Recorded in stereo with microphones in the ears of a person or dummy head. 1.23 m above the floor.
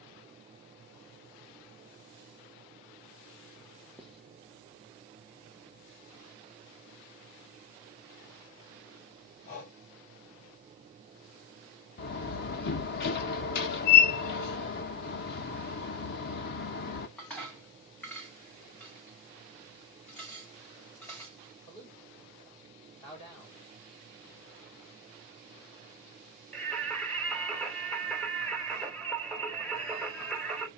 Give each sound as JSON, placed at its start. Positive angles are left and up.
{"t": 4.0, "sound": "writing", "side_deg": 0, "distance_m": 0.5}
{"t": 9.5, "sound": "breathing", "side_deg": 45, "distance_m": 0.6}
{"t": 12.0, "sound": "a door slam", "side_deg": 55, "distance_m": 0.7}
{"t": 17.2, "sound": "dishes clattering", "side_deg": 10, "distance_m": 1.6}
{"t": 21.7, "sound": "a man speaking", "side_deg": 25, "distance_m": 3.5}
{"t": 26.5, "sound": "singing", "side_deg": 5, "distance_m": 1.9}